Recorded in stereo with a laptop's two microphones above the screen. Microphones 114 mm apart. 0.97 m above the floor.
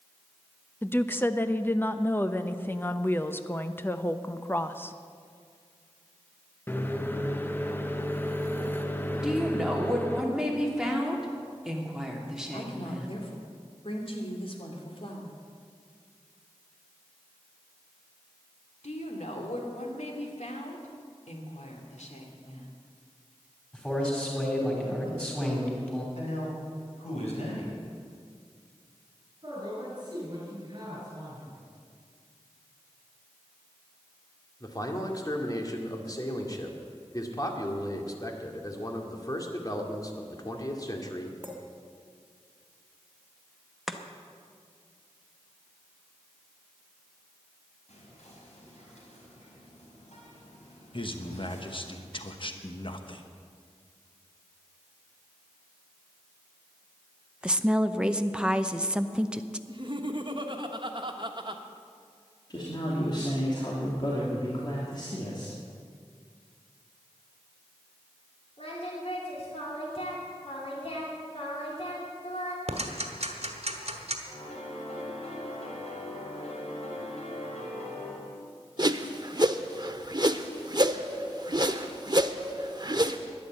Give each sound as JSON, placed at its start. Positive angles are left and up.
{"t": 0.8, "sound": "a woman speaking", "side_deg": 20, "distance_m": 0.8}
{"t": 6.7, "sound": "a microwave", "side_deg": 20, "distance_m": 0.6}
{"t": 9.2, "sound": "a woman speaking", "side_deg": -5, "distance_m": 3.0}
{"t": 12.5, "sound": "a woman speaking", "side_deg": 55, "distance_m": 2.5}
{"t": 18.8, "sound": "a woman speaking", "side_deg": 85, "distance_m": 2.5}
{"t": 23.7, "sound": "a man speaking", "side_deg": 10, "distance_m": 3.0}
{"t": 26.1, "sound": "a man speaking", "side_deg": 75, "distance_m": 5.0}
{"t": 29.4, "sound": "a man speaking", "side_deg": -40, "distance_m": 7.0}
{"t": 34.6, "sound": "a man speaking", "side_deg": 35, "distance_m": 2.0}
{"t": 41.4, "sound": "a clink", "side_deg": -15, "distance_m": 1.7}
{"t": 43.9, "sound": "chopping", "side_deg": 0, "distance_m": 0.7}
{"t": 47.9, "sound": "whispering", "side_deg": 85, "distance_m": 5.5}
{"t": 50.9, "sound": "a man speaking", "side_deg": 50, "distance_m": 1.1}
{"t": 57.4, "sound": "a woman speaking", "side_deg": -10, "distance_m": 0.7}
{"t": 59.7, "sound": "laughter", "side_deg": -45, "distance_m": 1.1}
{"t": 62.5, "sound": "a man speaking", "side_deg": 40, "distance_m": 2.5}
{"t": 68.6, "sound": "singing", "side_deg": 65, "distance_m": 3.0}
{"t": 72.7, "sound": "ticking", "side_deg": -70, "distance_m": 1.5}
{"t": 74.3, "sound": "a piano", "side_deg": 75, "distance_m": 5.0}
{"t": 78.8, "sound": "a whoosh", "side_deg": -40, "distance_m": 0.7}